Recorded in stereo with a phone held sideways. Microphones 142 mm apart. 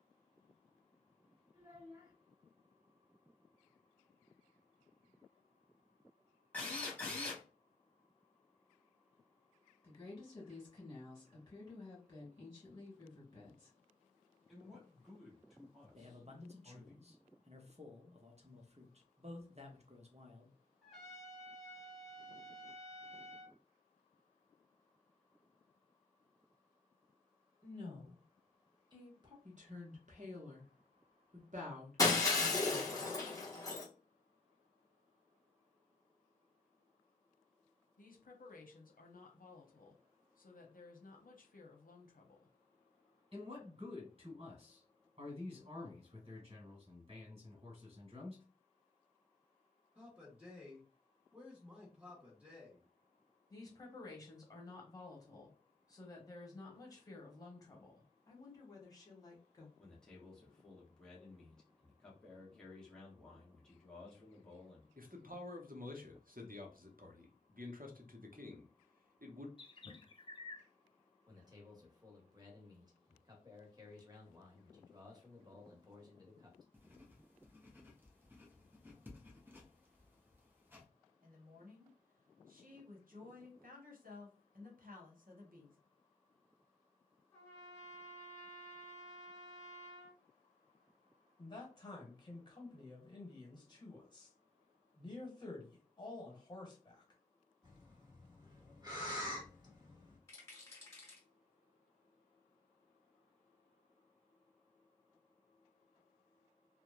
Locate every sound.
1.5 s a child speaking: 30° right (ahead or behind), 1.4 m
6.5 s a drill: 10° left (ahead or behind), 1.2 m
9.8 s a woman speaking: 25° left (ahead or behind), 1.7 m
14.5 s a man speaking: centre (ahead or behind), 1.5 m
15.9 s a man speaking: 50° right (ahead or behind), 0.6 m
20.8 s a trumpet: centre (ahead or behind), 1.7 m
27.6 s a woman speaking: 30° right (ahead or behind), 1.1 m
29.4 s a woman speaking: 55° right (ahead or behind), 0.6 m
32.0 s breaking glass: 25° left (ahead or behind), 0.8 m
38.0 s a woman speaking: 75° left (ahead or behind), 0.7 m
43.3 s a man speaking: 40° right (ahead or behind), 1.4 m
50.0 s a man speaking: 10° right (ahead or behind), 0.8 m
53.5 s a woman speaking: 25° left (ahead or behind), 1.1 m
58.3 s a woman speaking: 25° left (ahead or behind), 0.8 m
59.8 s a man speaking: 5° left (ahead or behind), 0.9 m
65.0 s a man speaking: 80° right, 0.6 m
69.6 s a bird: 35° left (ahead or behind), 0.5 m
71.3 s a man speaking: 30° right (ahead or behind), 1.0 m
76.7 s writing: 15° right (ahead or behind), 0.7 m
81.2 s a woman speaking: 80° right, 0.9 m
87.3 s a trumpet: 20° left (ahead or behind), 1.2 m
91.4 s a man speaking: 30° left (ahead or behind), 1.1 m
97.6 s breathing: 30° right (ahead or behind), 1.1 m
100.3 s a rattle: 20° left (ahead or behind), 1.8 m